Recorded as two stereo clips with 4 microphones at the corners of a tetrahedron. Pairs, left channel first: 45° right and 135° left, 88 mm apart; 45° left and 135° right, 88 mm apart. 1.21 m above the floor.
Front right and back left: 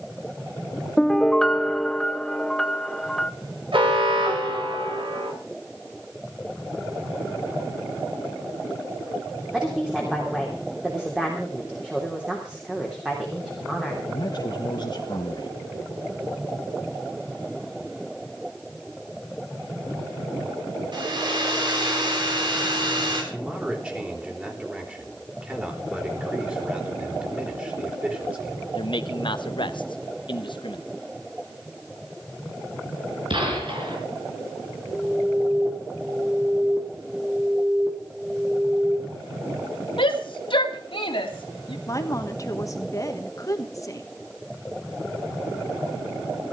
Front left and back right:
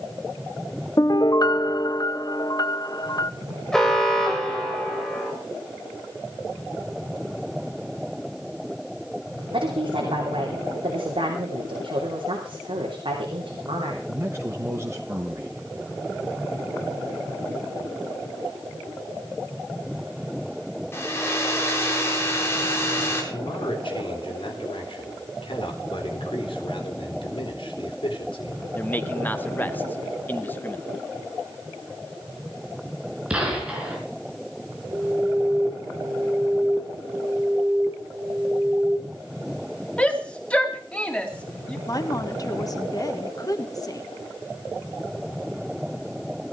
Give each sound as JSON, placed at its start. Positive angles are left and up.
{"t": 1.0, "sound": "a piano", "azimuth_deg": 35, "distance_m": 0.6}
{"t": 3.7, "sound": "an alarm", "azimuth_deg": 130, "distance_m": 4.0}
{"t": 9.5, "sound": "a woman speaking", "azimuth_deg": -145, "distance_m": 3.0}
{"t": 14.1, "sound": "a man speaking", "azimuth_deg": -75, "distance_m": 1.5}
{"t": 20.9, "sound": "a hair dryer", "azimuth_deg": 105, "distance_m": 4.0}
{"t": 23.3, "sound": "a man speaking", "azimuth_deg": 60, "distance_m": 3.5}
{"t": 28.8, "sound": "a man speaking", "azimuth_deg": -25, "distance_m": 1.0}
{"t": 33.3, "sound": "a gunshot", "azimuth_deg": 150, "distance_m": 5.0}
{"t": 34.9, "sound": "an alarm", "azimuth_deg": 175, "distance_m": 4.0}
{"t": 40.0, "sound": "a shout", "azimuth_deg": -30, "distance_m": 2.5}
{"t": 41.9, "sound": "a woman speaking", "azimuth_deg": 5, "distance_m": 1.6}